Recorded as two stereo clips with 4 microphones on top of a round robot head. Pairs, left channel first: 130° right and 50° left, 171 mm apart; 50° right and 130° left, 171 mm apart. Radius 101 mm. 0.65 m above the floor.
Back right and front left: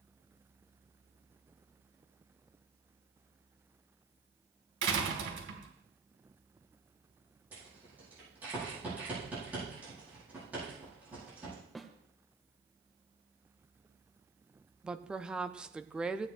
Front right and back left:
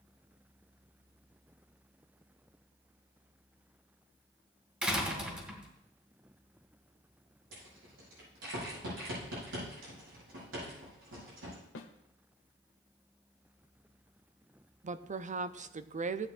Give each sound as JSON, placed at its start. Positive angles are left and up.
{"t": 4.8, "sound": "a door slam", "azimuth_deg": 50, "distance_m": 2.5}
{"t": 7.5, "sound": "a rattle", "azimuth_deg": 130, "distance_m": 7.5}
{"t": 11.8, "sound": "a snare drum", "azimuth_deg": -45, "distance_m": 1.0}
{"t": 14.8, "sound": "a woman speaking", "azimuth_deg": 130, "distance_m": 0.6}